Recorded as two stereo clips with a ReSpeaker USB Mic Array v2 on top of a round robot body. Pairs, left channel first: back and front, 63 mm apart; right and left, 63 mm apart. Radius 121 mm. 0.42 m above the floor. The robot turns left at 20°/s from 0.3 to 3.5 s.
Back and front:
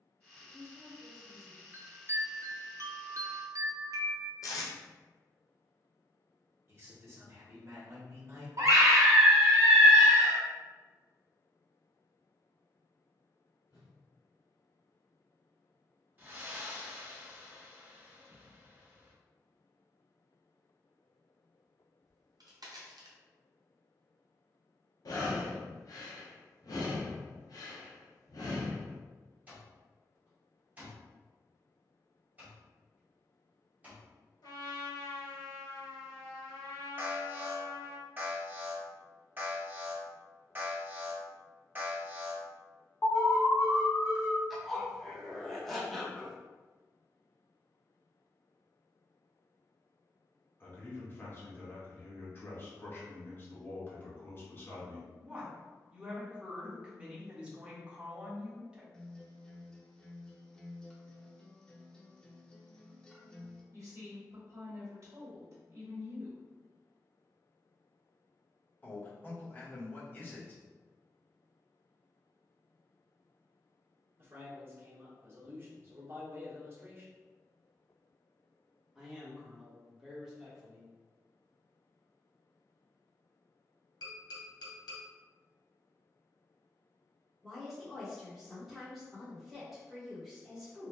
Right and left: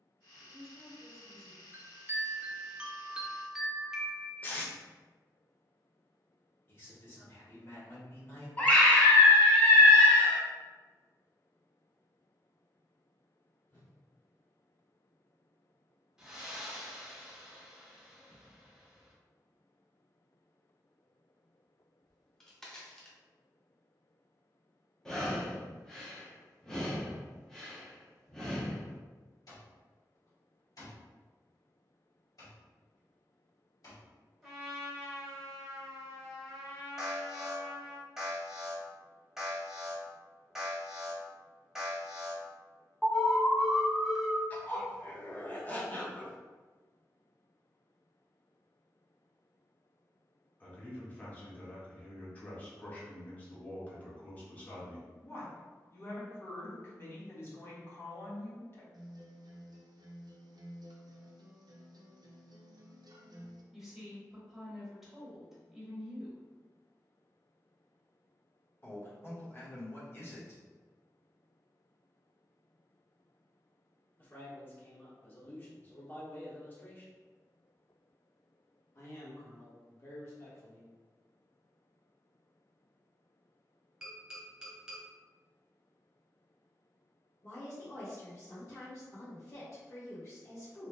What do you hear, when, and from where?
0.4 s a woman speaking: 25° left, 1.8 m; by 1.6 s straight ahead, 1.8 m
1.7 s a chime: 45° left, 0.7 m; by 4.3 s 10° left, 0.7 m
4.4 s tape being pulled: 150° right, 0.7 m
6.7 s a man speaking: 45° right, 1.7 m
8.6 s a scream: 25° right, 1.6 m
13.7 s a whoosh: 155° right, 1.1 m
16.2 s breathing: 20° left, 1.4 m
22.1 s a crack: 10° right, 1.0 m
25.1 s breathing: 170° right, 1.0 m
29.5 s an alarm clock: 65° right, 1.9 m
34.4 s a trumpet: 175° right, 1.7 m
37.0 s an alarm: 15° left, 1.7 m
43.0 s an alarm: straight behind, 1.0 m
44.5 s a zipper: 90° right, 1.2 m
50.6 s a man speaking: 145° right, 1.5 m
55.2 s a woman speaking: 65° right, 1.5 m
58.9 s a guitar: 100° left, 0.6 m
63.7 s a woman speaking: 5° left, 1.4 m
68.8 s a man speaking: 130° right, 1.5 m
74.2 s a man speaking: 40° right, 1.5 m
79.0 s a man speaking: 75° right, 1.5 m
84.0 s tapping: 175° left, 1.8 m
87.4 s a woman speaking: 95° right, 1.7 m